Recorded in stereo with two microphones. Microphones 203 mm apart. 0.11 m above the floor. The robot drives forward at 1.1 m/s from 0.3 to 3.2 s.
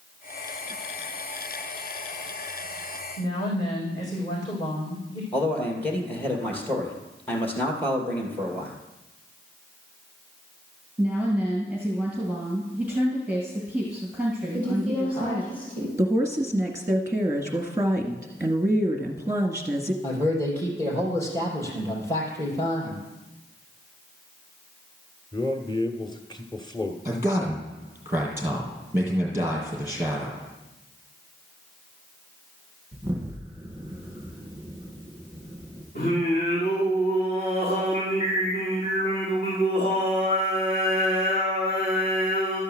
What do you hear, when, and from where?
3.2 s a woman speaking: 20° left (ahead or behind), 4.5 m
5.3 s a man speaking: 10° left (ahead or behind), 2.5 m
11.0 s a woman speaking: 5° right (ahead or behind), 2.5 m
14.5 s a woman speaking: 5° left (ahead or behind), 3.5 m
16.0 s a woman speaking: 15° right (ahead or behind), 1.6 m
20.0 s a man speaking: 15° left (ahead or behind), 3.5 m
25.3 s a man speaking: 20° left (ahead or behind), 1.2 m
27.1 s a man speaking: 15° right (ahead or behind), 3 m
32.9 s an explosion: 15° right (ahead or behind), 3 m
36.0 s singing: 50° left (ahead or behind), 5.5 m